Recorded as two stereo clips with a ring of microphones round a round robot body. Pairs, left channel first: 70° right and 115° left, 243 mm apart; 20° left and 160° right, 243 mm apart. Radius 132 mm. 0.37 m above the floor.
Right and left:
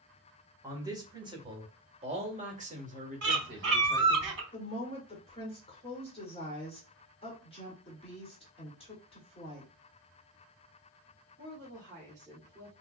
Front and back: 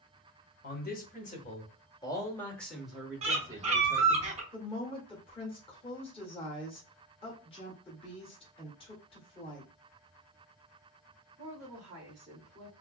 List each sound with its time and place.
0.6 s a man speaking: 40° left, 1.7 m; by 4.2 s 150° left, 1.7 m
3.2 s a bird: 145° left, 2.5 m
4.5 s a woman speaking: 25° right, 1.5 m
11.4 s a woman speaking: 155° left, 1.7 m